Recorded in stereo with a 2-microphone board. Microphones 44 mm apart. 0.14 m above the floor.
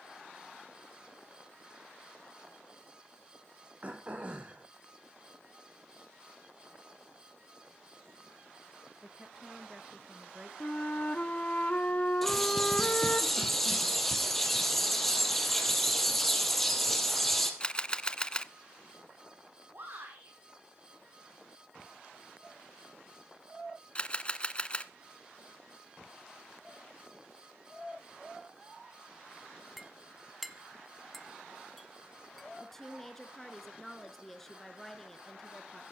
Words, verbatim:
They kept playing Breakfast on the break. The two major parties acknowledged the issue by writing it into their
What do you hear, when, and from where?
3.8 s throat clearing: 30° right (ahead or behind), 4 m
9.0 s a woman speaking: 15° right (ahead or behind), 2 m
10.6 s a flute: 30° left (ahead or behind), 1.4 m
12.2 s a bird: 5° left (ahead or behind), 3.5 m
17.6 s a camera shutter: 20° left (ahead or behind), 0.6 m
19.7 s a shout: 55° right (ahead or behind), 9 m
23.9 s a camera shutter: 25° left (ahead or behind), 0.9 m
29.8 s a clink: centre (ahead or behind), 1.0 m
32.6 s a woman speaking: 5° left (ahead or behind), 2 m